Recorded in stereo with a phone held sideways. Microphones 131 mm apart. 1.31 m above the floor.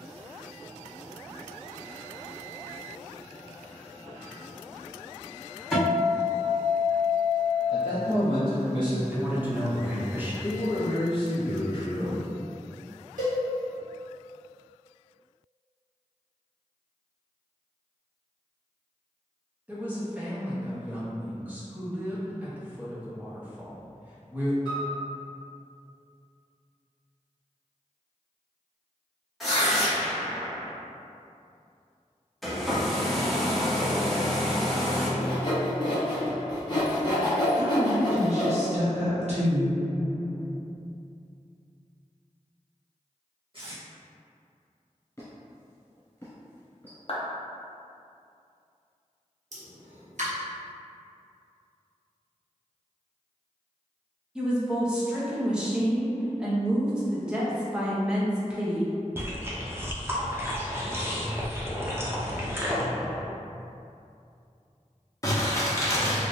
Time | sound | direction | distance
5.7 | a guitar | centre (ahead or behind) | 2.0 m
7.7 | a man speaking | 40° left (ahead or behind) | 0.9 m
9.1 | a man speaking | 15° right (ahead or behind) | 0.7 m
10.4 | a man speaking | 40° left (ahead or behind) | 0.6 m
13.2 | a cowbell | 80° right | 1.5 m
19.7 | a woman speaking | 10° right (ahead or behind) | 1.0 m
24.6 | a piano | 35° left (ahead or behind) | 1.4 m
29.4 | tearing paper | centre (ahead or behind) | 1.3 m
32.4 | a hair dryer | centre (ahead or behind) | 0.6 m
35.2 | sawing | 30° left (ahead or behind) | 1.1 m
37.6 | a woman speaking | 55° right (ahead or behind) | 1.1 m
43.5 | tape being pulled | 45° right (ahead or behind) | 1.3 m
45.2 | a squeak | 20° left (ahead or behind) | 1.3 m
47.1 | a clap | 45° left (ahead or behind) | 0.6 m
49.5 | a pop | 65° right (ahead or behind) | 0.8 m
54.4 | a woman speaking | 5° right (ahead or behind) | 0.8 m
59.2 | chewing | 15° right (ahead or behind) | 0.5 m
65.2 | crumpling | 25° left (ahead or behind) | 0.7 m